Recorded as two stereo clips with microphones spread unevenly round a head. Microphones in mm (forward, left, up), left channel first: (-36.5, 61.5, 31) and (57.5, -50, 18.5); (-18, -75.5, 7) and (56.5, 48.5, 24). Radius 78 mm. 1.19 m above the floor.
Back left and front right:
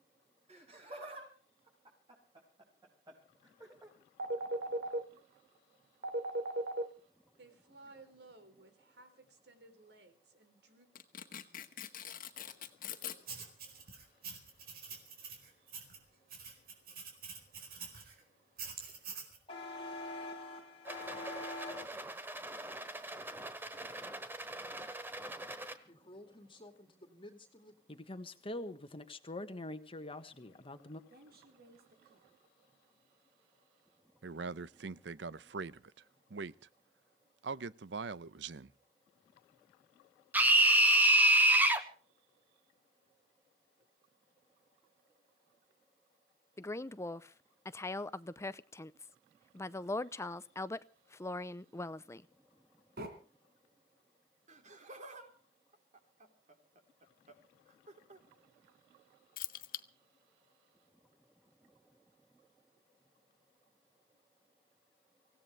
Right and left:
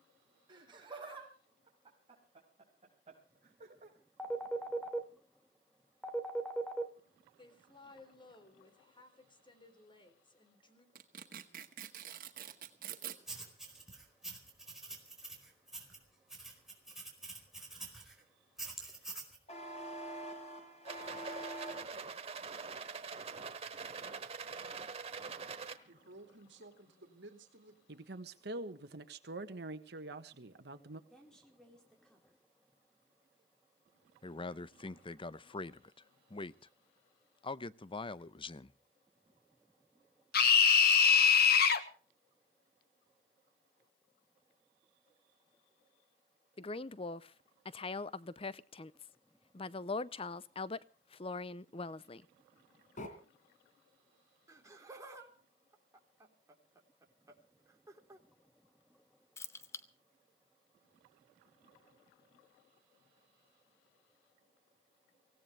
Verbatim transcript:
They fly low with half-extended legs and droop. Into the midst of the... He becomes filled with an extraordinary curiosity about the... Mo- then she raised the cover. I rather think they got afraid of it. Wait. I'll get the vial it was in. The Green Dwarf, A Tale of the Perfect Tense, by the Lord Charles Albert Florian Wellesley.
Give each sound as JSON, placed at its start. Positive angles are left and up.
{"t": 0.5, "sound": "laughter", "azimuth_deg": -5, "distance_m": 7.0}
{"t": 4.2, "sound": "a phone ringing", "azimuth_deg": -35, "distance_m": 2.5}
{"t": 7.4, "sound": "a woman speaking", "azimuth_deg": -65, "distance_m": 3.5}
{"t": 10.9, "sound": "tearing paper", "azimuth_deg": 95, "distance_m": 1.6}
{"t": 13.3, "sound": "writing", "azimuth_deg": -30, "distance_m": 4.5}
{"t": 19.5, "sound": "a buzzer", "azimuth_deg": -175, "distance_m": 4.0}
{"t": 20.9, "sound": "a rattle", "azimuth_deg": 25, "distance_m": 1.3}
{"t": 25.9, "sound": "a woman speaking", "azimuth_deg": 70, "distance_m": 2.5}
{"t": 27.9, "sound": "a woman speaking", "azimuth_deg": 75, "distance_m": 1.5}
{"t": 31.1, "sound": "a woman speaking", "azimuth_deg": -35, "distance_m": 4.0}
{"t": 34.2, "sound": "a man speaking", "azimuth_deg": -65, "distance_m": 0.6}
{"t": 40.3, "sound": "a scream", "azimuth_deg": -130, "distance_m": 1.9}
{"t": 46.6, "sound": "a woman speaking", "azimuth_deg": -160, "distance_m": 0.6}
{"t": 53.0, "sound": "breathing", "azimuth_deg": -80, "distance_m": 3.0}
{"t": 54.5, "sound": "laughter", "azimuth_deg": -10, "distance_m": 4.0}
{"t": 59.4, "sound": "keys jangling", "azimuth_deg": 160, "distance_m": 0.6}